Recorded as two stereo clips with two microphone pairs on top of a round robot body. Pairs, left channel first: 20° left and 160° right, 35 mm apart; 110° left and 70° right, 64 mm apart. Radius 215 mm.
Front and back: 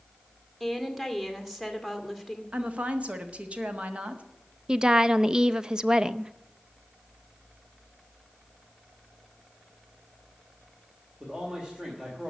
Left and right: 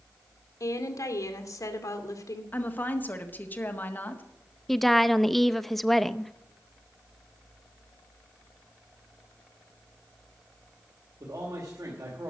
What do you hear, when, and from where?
0.6 s a woman speaking: 115° left, 2 m
2.5 s a woman speaking: 155° left, 1.8 m
4.7 s a woman speaking: straight behind, 0.8 m
11.2 s a man speaking: 95° right, 2.5 m